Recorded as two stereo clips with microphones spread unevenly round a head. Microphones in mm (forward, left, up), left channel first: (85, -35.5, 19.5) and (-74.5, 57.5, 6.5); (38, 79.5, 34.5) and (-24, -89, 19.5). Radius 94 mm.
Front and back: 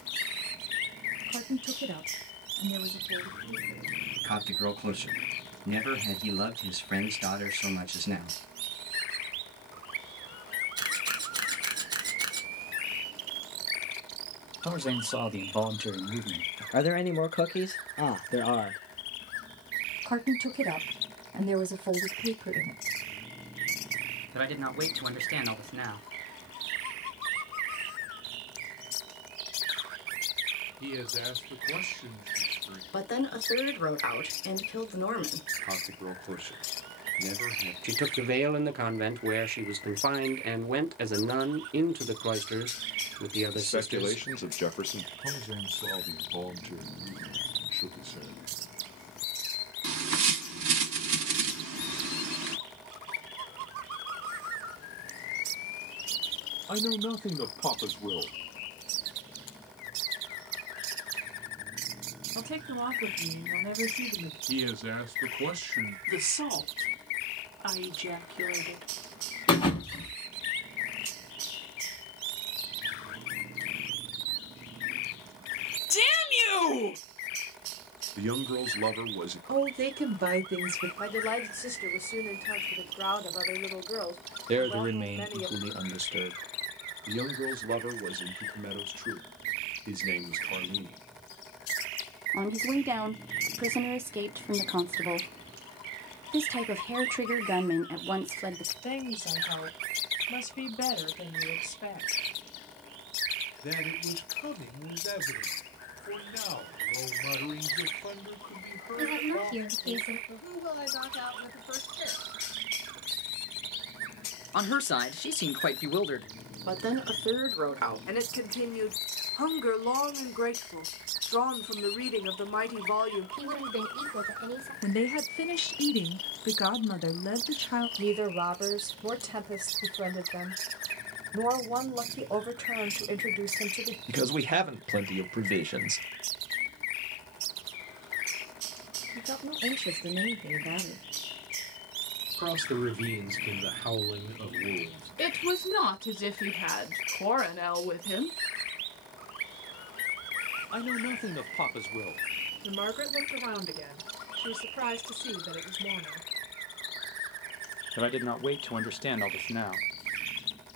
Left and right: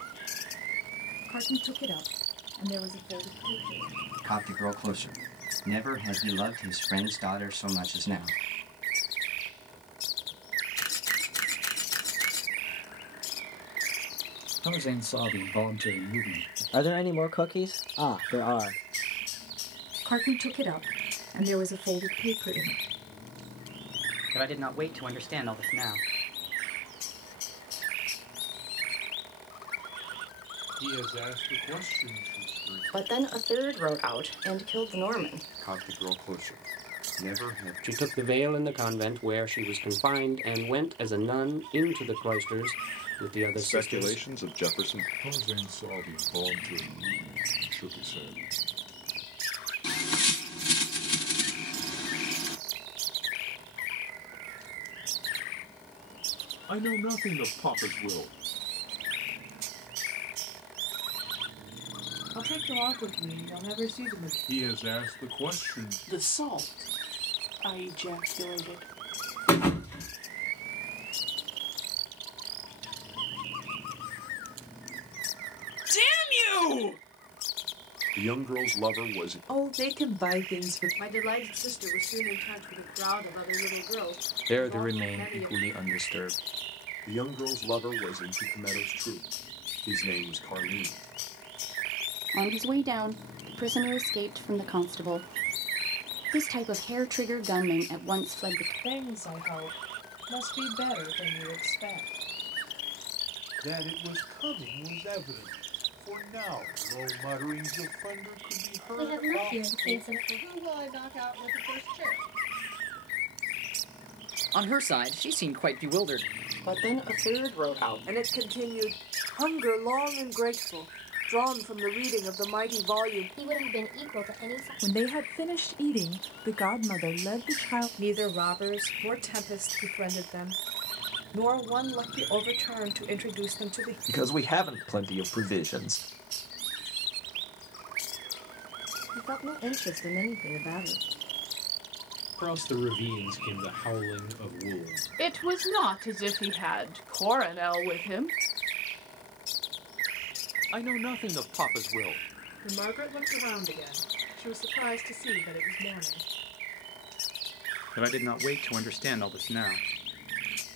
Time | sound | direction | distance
1.3 | a woman speaking | 85° left | 0.6 m
4.2 | a man speaking | 175° right | 1.9 m
10.8 | a camera shutter | 130° left | 0.7 m
14.6 | a man speaking | 65° left | 0.9 m
16.7 | a man speaking | 5° left | 0.6 m
20.1 | a woman speaking | 145° right | 0.9 m
24.3 | a man speaking | 165° left | 0.9 m
30.8 | a man speaking | 125° left | 1.2 m
32.9 | a woman speaking | 20° right | 1.1 m
35.6 | a man speaking | 170° right | 0.9 m
37.8 | a man speaking | 170° right | 0.8 m
43.5 | a man speaking | 20° left | 0.6 m
45.2 | a man speaking | 150° right | 1.0 m
49.8 | a bird | 135° left | 2 m
56.7 | a man speaking | 45° left | 0.7 m
62.4 | a woman speaking | 165° left | 1.4 m
64.5 | a man speaking | 150° left | 1.1 m
66.1 | a woman speaking | 135° left | 1.8 m
69.5 | a thud | 10° left | 1.0 m
75.9 | a shout | 25° left | 0.8 m
78.2 | a man speaking | 165° left | 0.7 m
79.5 | a woman speaking | 165° left | 1.1 m
81.0 | a woman speaking | 50° left | 1.3 m
84.5 | a man speaking | 160° left | 0.6 m
87.1 | a man speaking | 145° left | 1.0 m
92.3 | a woman speaking | 150° right | 0.7 m
98.8 | a woman speaking | 15° left | 1.2 m
103.6 | a man speaking | 45° right | 1.0 m
109.0 | a woman speaking | 170° right | 1.9 m
110.3 | a woman speaking | 55° right | 0.9 m
114.5 | a man speaking | 65° right | 0.5 m
116.7 | a woman speaking | 135° left | 1.5 m
118.1 | a woman speaking | 35° right | 0.8 m
123.4 | a woman speaking | 175° right | 1.2 m
124.8 | a woman speaking | 10° right | 0.5 m
128.0 | a woman speaking | 145° right | 0.9 m
134.1 | a man speaking | 145° left | 0.7 m
139.2 | a woman speaking | 140° left | 0.6 m
142.4 | a man speaking | 120° left | 1.1 m
145.2 | a woman speaking | 20° right | 0.6 m
150.7 | a man speaking | 40° right | 0.6 m
152.6 | a woman speaking | 110° left | 1.2 m
158.0 | a man speaking | 35° left | 0.5 m